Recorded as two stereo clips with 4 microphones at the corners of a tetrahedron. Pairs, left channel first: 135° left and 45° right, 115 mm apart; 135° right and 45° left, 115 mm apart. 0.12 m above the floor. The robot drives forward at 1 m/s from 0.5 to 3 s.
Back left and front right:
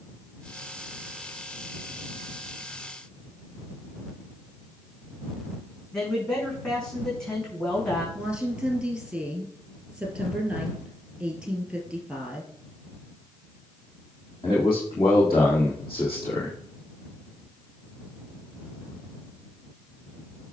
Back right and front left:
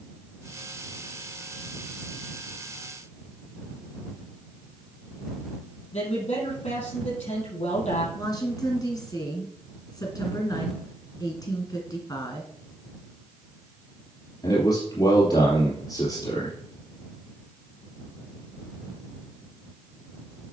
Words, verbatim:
Then we'd better fasten the tent well back. Washington, D C, September ninth, eighteen fifty-five. It was well done, sister.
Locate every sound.
5.9 s a man speaking: 140° right, 5 m
8.2 s a woman speaking: 120° right, 1.9 m
14.4 s a man speaking: 175° right, 3.5 m